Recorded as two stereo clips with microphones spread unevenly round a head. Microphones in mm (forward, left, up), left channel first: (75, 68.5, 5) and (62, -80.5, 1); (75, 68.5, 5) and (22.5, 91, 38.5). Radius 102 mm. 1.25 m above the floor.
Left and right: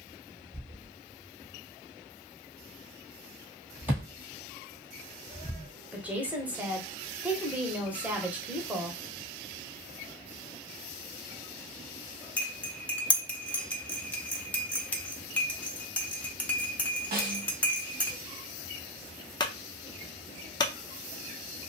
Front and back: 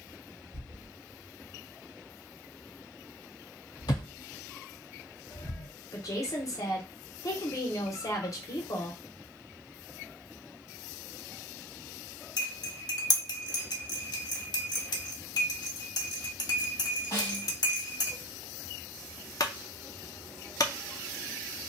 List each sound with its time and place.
0.5 s a thud: 20° right, 1.5 m
5.9 s a woman speaking: 15° right, 1.0 m
12.4 s cutlery clinking: 5° left, 0.8 m
17.1 s a snare drum: 70° right, 1.3 m
19.4 s a clunk: 25° left, 0.5 m